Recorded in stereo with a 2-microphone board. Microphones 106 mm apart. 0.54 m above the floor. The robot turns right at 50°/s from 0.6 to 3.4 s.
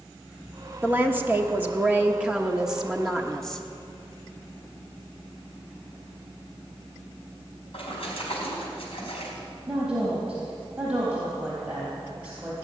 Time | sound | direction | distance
0.8 | a woman speaking | 20° right (ahead or behind) | 1.1 m
7.7 | a splash | 70° left (ahead or behind) | 4 m
9.7 | a woman speaking | 10° right (ahead or behind) | 3 m